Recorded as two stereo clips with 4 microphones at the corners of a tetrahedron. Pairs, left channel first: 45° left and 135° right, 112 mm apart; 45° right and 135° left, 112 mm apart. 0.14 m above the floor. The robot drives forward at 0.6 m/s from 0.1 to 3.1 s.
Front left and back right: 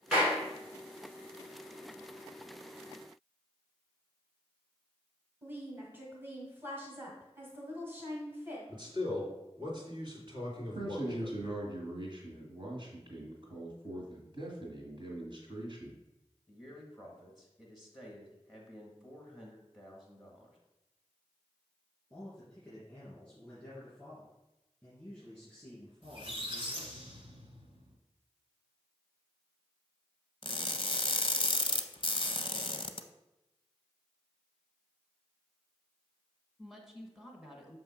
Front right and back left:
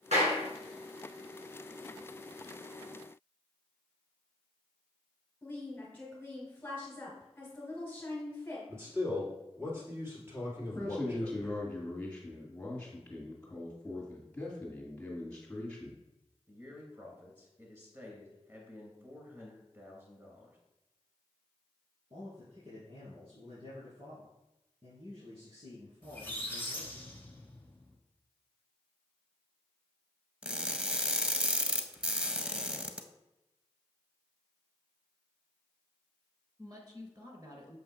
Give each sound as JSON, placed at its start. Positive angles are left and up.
{"t": 0.1, "sound": "a clap", "azimuth_deg": 135, "distance_m": 3.5}
{"t": 5.4, "sound": "a woman speaking", "azimuth_deg": -90, "distance_m": 1.6}
{"t": 8.7, "sound": "a man speaking", "azimuth_deg": -165, "distance_m": 2.5}
{"t": 10.6, "sound": "a man speaking", "azimuth_deg": -120, "distance_m": 2.0}
{"t": 16.5, "sound": "a man speaking", "azimuth_deg": 140, "distance_m": 1.5}
{"t": 22.1, "sound": "a man speaking", "azimuth_deg": 125, "distance_m": 3.0}
{"t": 26.0, "sound": "a squeak", "azimuth_deg": -115, "distance_m": 1.2}
{"t": 30.4, "sound": "crushing", "azimuth_deg": 60, "distance_m": 0.5}
{"t": 36.6, "sound": "a woman speaking", "azimuth_deg": 140, "distance_m": 1.2}